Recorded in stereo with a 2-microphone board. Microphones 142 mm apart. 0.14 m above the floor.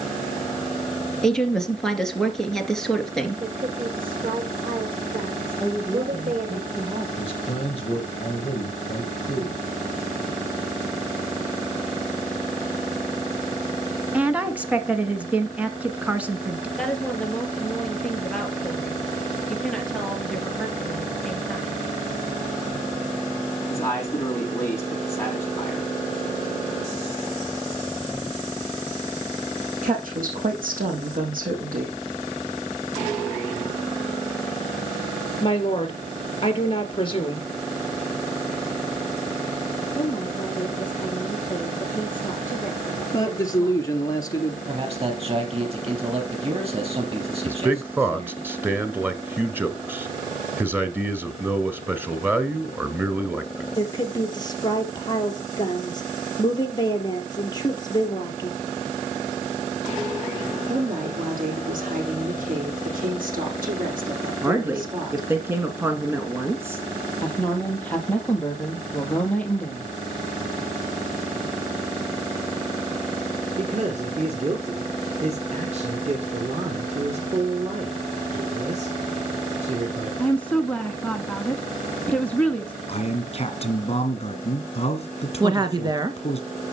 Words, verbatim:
Adrian mustn't find us working at this sort of thing. It could be the strike pile strike. I would love it if the office plans were already quite clear. And I expect that it has been at Kit Carson for days. That is one of the most annoying things about filming. You cannot tell all the different parts of it at the same time. His eyes literally blazed with savage fire. Kat was quite stunned with uncertainty. My lord, I do not presume. Oh my lord, this unusual, but he stopped to breakfast. But this illusion lasted. Perhaps that gigantic intellect of yours has something to suggest. His big thoughts stand like huge oaks. His ideas of no especial value are merely like this. There could be described piles of guns, moving bayonets, and troops bivouacking. One night, while David was hiding in a cave, the king stopped to rest at that hardly spot. If they came upon him at once. Half Norman, half Mecklenburger will go night and day. Because if he is guilty, his action gives the lie to his whole life. Yes? She replied. I am so glad I thought about it, but it was really. I am Captain Baumgarten of the. What have you there? Post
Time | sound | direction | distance
1.2 | a woman speaking | 5° left (ahead or behind) | 2.5 m
3.4 | a woman speaking | 80° right | 6 m
5.6 | a woman speaking | 30° right (ahead or behind) | 4 m
7.2 | a man speaking | 40° left (ahead or behind) | 5 m
14.1 | a woman speaking | 10° right (ahead or behind) | 1.7 m
16.8 | a woman speaking | 5° left (ahead or behind) | 3.5 m
23.7 | a man speaking | 15° left (ahead or behind) | 6.5 m
29.8 | a woman speaking | 80° right | 5.5 m
35.4 | a woman speaking | 40° left (ahead or behind) | 2.5 m
40.0 | a woman speaking | 15° left (ahead or behind) | 4.5 m
43.1 | a man speaking | 25° left (ahead or behind) | 2.5 m
44.7 | a man speaking | 45° right (ahead or behind) | 4 m
47.5 | a man speaking | 15° right (ahead or behind) | 1.4 m
53.8 | a woman speaking | 30° left (ahead or behind) | 3.5 m
60.7 | a woman speaking | 75° right (ahead or behind) | 6.5 m
64.4 | a woman speaking | 15° right (ahead or behind) | 2.0 m
67.2 | a woman speaking | 10° left (ahead or behind) | 4 m
73.6 | a man speaking | 50° right (ahead or behind) | 3 m
80.2 | a woman speaking | 10° left (ahead or behind) | 1.1 m
82.9 | a man speaking | 45° left (ahead or behind) | 2 m
85.4 | a woman speaking | 30° right (ahead or behind) | 1.6 m